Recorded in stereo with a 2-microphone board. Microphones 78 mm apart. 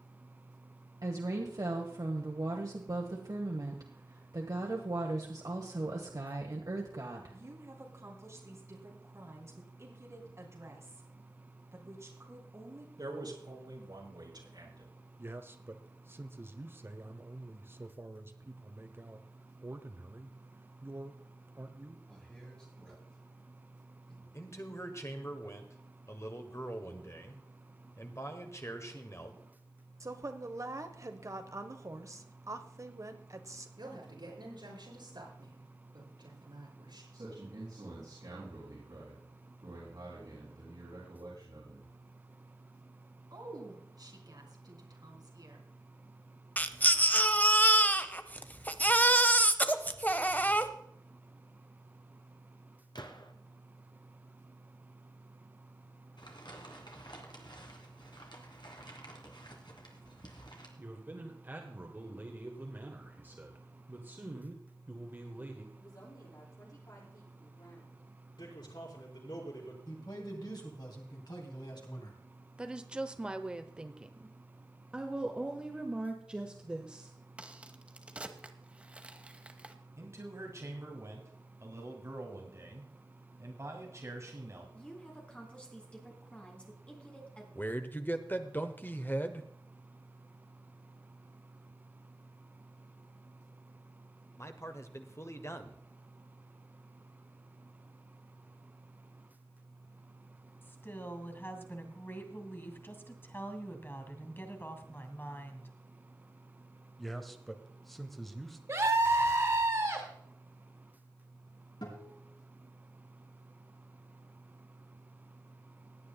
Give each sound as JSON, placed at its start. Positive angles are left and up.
{"t": 1.0, "sound": "a woman speaking", "side_deg": -55, "distance_m": 1.4}
{"t": 7.3, "sound": "a woman speaking", "side_deg": -35, "distance_m": 3.5}
{"t": 13.0, "sound": "a man speaking", "side_deg": -60, "distance_m": 4.0}
{"t": 15.2, "sound": "a man speaking", "side_deg": -30, "distance_m": 1.1}
{"t": 22.1, "sound": "a man speaking", "side_deg": 10, "distance_m": 7.5}
{"t": 24.3, "sound": "a man speaking", "side_deg": 40, "distance_m": 1.6}
{"t": 30.0, "sound": "a woman speaking", "side_deg": -45, "distance_m": 1.2}
{"t": 33.8, "sound": "a woman speaking", "side_deg": -75, "distance_m": 6.5}
{"t": 37.1, "sound": "a man speaking", "side_deg": -65, "distance_m": 3.5}
{"t": 43.3, "sound": "a woman speaking", "side_deg": -60, "distance_m": 3.0}
{"t": 46.6, "sound": "a baby crying", "side_deg": 20, "distance_m": 0.7}
{"t": 53.0, "sound": "a gunshot", "side_deg": 75, "distance_m": 1.4}
{"t": 56.2, "sound": "crumpling", "side_deg": 75, "distance_m": 2.5}
{"t": 60.8, "sound": "a man speaking", "side_deg": -25, "distance_m": 1.6}
{"t": 65.8, "sound": "a woman speaking", "side_deg": 60, "distance_m": 8.5}
{"t": 68.4, "sound": "a man speaking", "side_deg": 70, "distance_m": 5.0}
{"t": 69.9, "sound": "a man speaking", "side_deg": 60, "distance_m": 3.0}
{"t": 72.6, "sound": "a woman speaking", "side_deg": -10, "distance_m": 1.0}
{"t": 74.9, "sound": "a woman speaking", "side_deg": -10, "distance_m": 1.2}
{"t": 77.4, "sound": "a crack", "side_deg": -15, "distance_m": 0.9}
{"t": 80.0, "sound": "a man speaking", "side_deg": -35, "distance_m": 2.0}
{"t": 84.7, "sound": "a woman speaking", "side_deg": 15, "distance_m": 3.0}
{"t": 87.5, "sound": "a man speaking", "side_deg": 25, "distance_m": 0.9}
{"t": 94.4, "sound": "a man speaking", "side_deg": 35, "distance_m": 0.9}
{"t": 100.6, "sound": "a woman speaking", "side_deg": 25, "distance_m": 2.0}
{"t": 107.0, "sound": "a man speaking", "side_deg": 5, "distance_m": 1.3}
{"t": 108.7, "sound": "a scream", "side_deg": -45, "distance_m": 2.0}
{"t": 111.8, "sound": "a guitar", "side_deg": 75, "distance_m": 5.0}